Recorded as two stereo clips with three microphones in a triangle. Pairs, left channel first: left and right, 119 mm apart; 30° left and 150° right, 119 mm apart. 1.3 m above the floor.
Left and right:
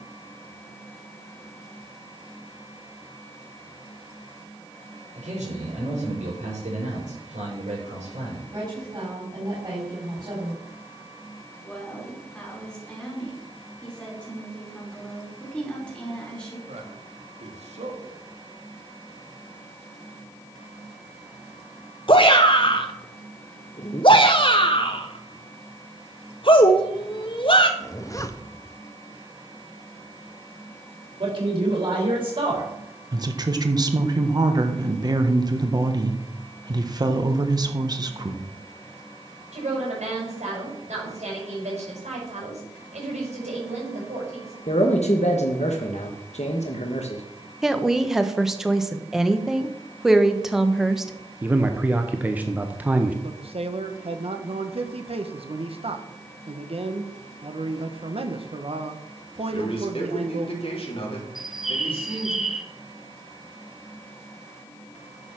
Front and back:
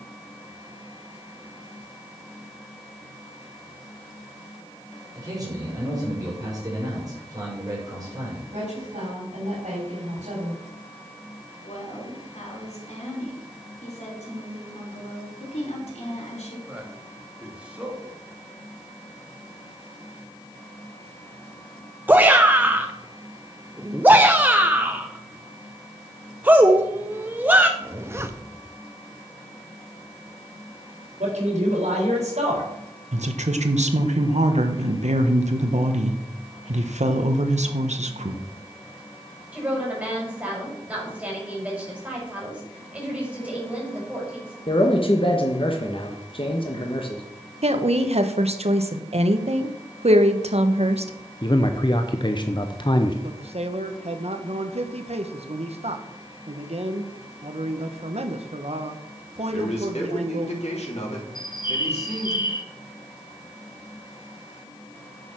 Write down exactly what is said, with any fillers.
Occasionally, an automobile passed in and out, flying the Red Cross flag. Rachel found Annette Bank in hot oven. Well, how is Annie? He said timidly from below, looking up to Anna as she... That is so. Hoo-yah! Woo-yah! Hoo-what? What can we do but lie here and starve? And Sir Tristram smote him harder and bare him through the body, and he fell over his horse's croup. He rode on a man's saddle, notwithstanding the invention of side saddles, introduced into England in the forties. There are only two beds in the nursery now, Jane's and her nurse's. Can't we have first choice of anything? Queried Tom Hurst. Even my preoccupation about the timing. But the sailor had not gone fifty paces when he stopped, and again, uttering a tremendous hurrah, pointed there is toward every the indication of it, and he seemed...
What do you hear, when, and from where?
5.2 s a man speaking: 90° right, 6 m
8.5 s a woman speaking: 145° right, 4 m
11.6 s a woman speaking: 10° left, 4.5 m
16.7 s a man speaking: 70° right, 2.5 m
22.1 s a shout: 135° left, 0.7 m
27.8 s a zipper: 145° left, 0.8 m
31.2 s a man speaking: 135° right, 4.5 m
33.1 s a woman speaking: 145° right, 1.3 m
39.5 s a woman speaking: 70° right, 5.5 m
44.7 s a man speaking: 70° left, 1.2 m
47.6 s a woman speaking: 175° right, 1.1 m
51.4 s a man speaking: 15° right, 0.8 m
53.2 s a man speaking: 125° right, 1.2 m
59.5 s a man speaking: 55° left, 3.5 m
61.4 s a bird: 5° right, 0.8 m